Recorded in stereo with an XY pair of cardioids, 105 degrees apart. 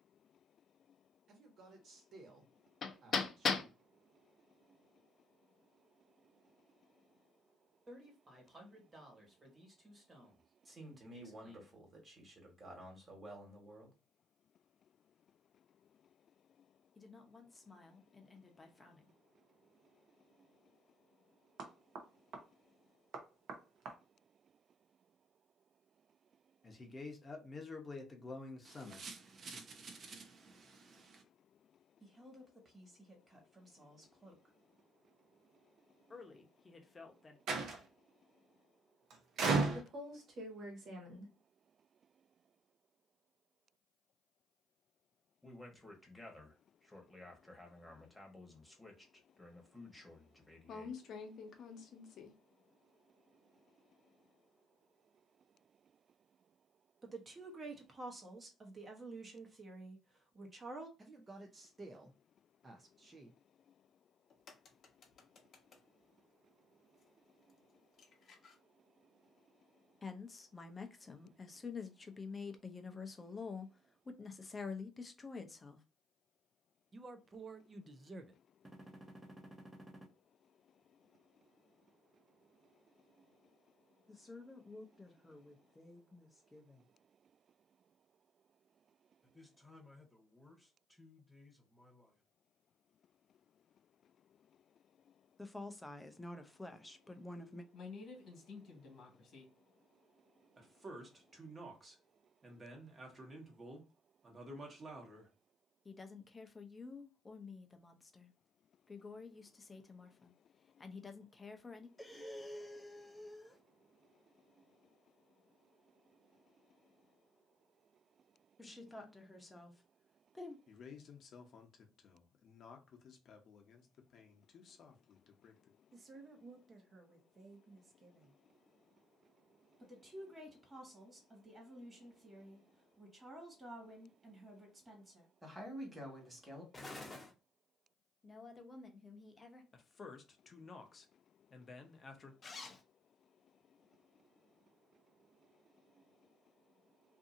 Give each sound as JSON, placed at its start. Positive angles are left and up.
{"t": 1.3, "sound": "a man speaking", "azimuth_deg": -60, "distance_m": 1.2}
{"t": 2.8, "sound": "hammering", "azimuth_deg": 45, "distance_m": 0.6}
{"t": 7.9, "sound": "a man speaking", "azimuth_deg": -30, "distance_m": 1.6}
{"t": 10.7, "sound": "a man speaking", "azimuth_deg": -35, "distance_m": 1.5}
{"t": 16.9, "sound": "a woman speaking", "azimuth_deg": 15, "distance_m": 0.8}
{"t": 21.6, "sound": "knocking", "azimuth_deg": -65, "distance_m": 0.7}
{"t": 26.6, "sound": "a man speaking", "azimuth_deg": 25, "distance_m": 0.8}
{"t": 28.6, "sound": "a bird", "azimuth_deg": -50, "distance_m": 0.5}
{"t": 32.0, "sound": "a woman speaking", "azimuth_deg": -30, "distance_m": 1.6}
{"t": 36.1, "sound": "a man speaking", "azimuth_deg": 20, "distance_m": 0.9}
{"t": 37.5, "sound": "a door slam", "azimuth_deg": -70, "distance_m": 0.8}
{"t": 39.7, "sound": "a woman speaking", "azimuth_deg": -60, "distance_m": 1.3}
{"t": 45.4, "sound": "a man speaking", "azimuth_deg": 5, "distance_m": 1.1}
{"t": 50.7, "sound": "a woman speaking", "azimuth_deg": 60, "distance_m": 0.8}
{"t": 57.0, "sound": "a woman speaking", "azimuth_deg": -35, "distance_m": 0.9}
{"t": 61.0, "sound": "a man speaking", "azimuth_deg": -30, "distance_m": 0.6}
{"t": 64.3, "sound": "a crack", "azimuth_deg": 45, "distance_m": 0.8}
{"t": 70.0, "sound": "a woman speaking", "azimuth_deg": 20, "distance_m": 0.6}
{"t": 76.9, "sound": "a man speaking", "azimuth_deg": -35, "distance_m": 0.5}
{"t": 78.7, "sound": "a gunshot", "azimuth_deg": -25, "distance_m": 0.7}
{"t": 84.1, "sound": "a woman speaking", "azimuth_deg": 10, "distance_m": 0.6}
{"t": 89.2, "sound": "a man speaking", "azimuth_deg": -5, "distance_m": 1.1}
{"t": 95.4, "sound": "a woman speaking", "azimuth_deg": 0, "distance_m": 0.5}
{"t": 97.7, "sound": "a man speaking", "azimuth_deg": 60, "distance_m": 1.3}
{"t": 100.6, "sound": "a man speaking", "azimuth_deg": -35, "distance_m": 1.2}
{"t": 105.8, "sound": "a woman speaking", "azimuth_deg": 15, "distance_m": 0.6}
{"t": 112.0, "sound": "breathing", "azimuth_deg": 0, "distance_m": 0.5}
{"t": 118.6, "sound": "a woman speaking", "azimuth_deg": 5, "distance_m": 0.8}
{"t": 120.7, "sound": "a man speaking", "azimuth_deg": 50, "distance_m": 0.8}
{"t": 125.9, "sound": "a woman speaking", "azimuth_deg": -45, "distance_m": 0.9}
{"t": 129.8, "sound": "a woman speaking", "azimuth_deg": -25, "distance_m": 1.7}
{"t": 135.4, "sound": "a man speaking", "azimuth_deg": -15, "distance_m": 1.5}
{"t": 136.7, "sound": "an explosion", "azimuth_deg": 15, "distance_m": 0.8}
{"t": 138.2, "sound": "a woman speaking", "azimuth_deg": 15, "distance_m": 0.9}
{"t": 139.7, "sound": "a man speaking", "azimuth_deg": 30, "distance_m": 0.7}
{"t": 142.4, "sound": "a zipper", "azimuth_deg": 30, "distance_m": 0.6}